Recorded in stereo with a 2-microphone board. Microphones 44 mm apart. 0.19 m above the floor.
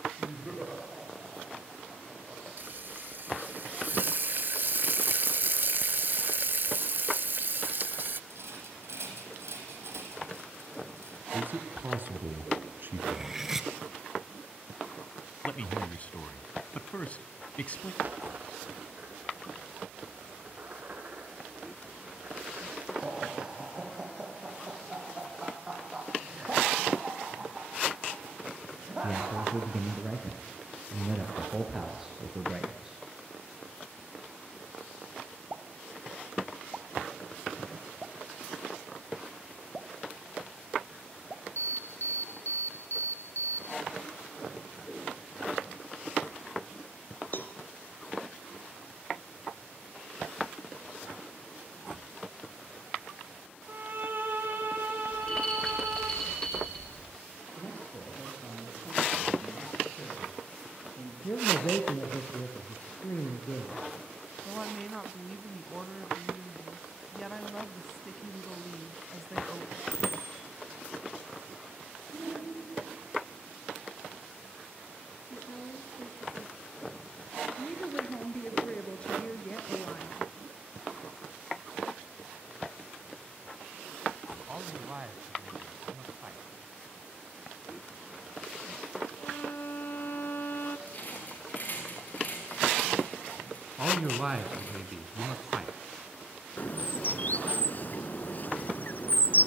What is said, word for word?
Let me hear your story. But first, explain. The apples were beginning to ripen and lit up the whole palace with their brightness. Your innovation of this work is extremely good. Though I may not believe in the order of the universe, yet I love the sticky little leaves as they open. May the way home be agreeable to you yet a while. All your lives I must fight. All your lives, it may be, you must fight.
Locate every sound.
0.2 s laughter: 5° right (ahead or behind), 9 m; by 2.4 s centre (ahead or behind), 8 m
2.6 s frying: 50° right (ahead or behind), 0.5 m
8.3 s a rattle: 75° right (ahead or behind), 8 m
11.3 s a man speaking: 50° right (ahead or behind), 2.5 m
13.1 s cutlery clinking: 10° right (ahead or behind), 1.5 m
15.4 s a man speaking: 35° left (ahead or behind), 1.1 m
18.0 s a dropped coin: 40° right (ahead or behind), 3.5 m
22.9 s laughter: 15° right (ahead or behind), 9 m
29.0 s a man speaking: 5° right (ahead or behind), 3 m
35.5 s a pop: 30° right (ahead or behind), 1.2 m
41.6 s an alarm: 50° left (ahead or behind), 2 m
47.3 s a cowbell: 45° left (ahead or behind), 1.6 m
53.7 s a violin: 50° right (ahead or behind), 3.5 m
55.1 s a rattle: 20° left (ahead or behind), 7.5 m
57.6 s a man speaking: 35° left (ahead or behind), 7.5 m
61.2 s a man speaking: 45° left (ahead or behind), 3 m
64.5 s a woman speaking: 5° left (ahead or behind), 1.0 m
69.9 s a bicycle bell: 85° left, 7.5 m
72.1 s a shout: 60° right (ahead or behind), 5 m
75.3 s a woman speaking: 60° left (ahead or behind), 3.5 m
77.6 s a woman speaking: 25° left (ahead or behind), 2.5 m
84.5 s a man speaking: 25° right (ahead or behind), 1.3 m
89.2 s a violin: 50° left (ahead or behind), 0.9 m
90.9 s a rattle: 45° left (ahead or behind), 5 m
93.8 s a man speaking: 10° right (ahead or behind), 1.5 m
96.6 s a bird: 45° left (ahead or behind), 0.5 m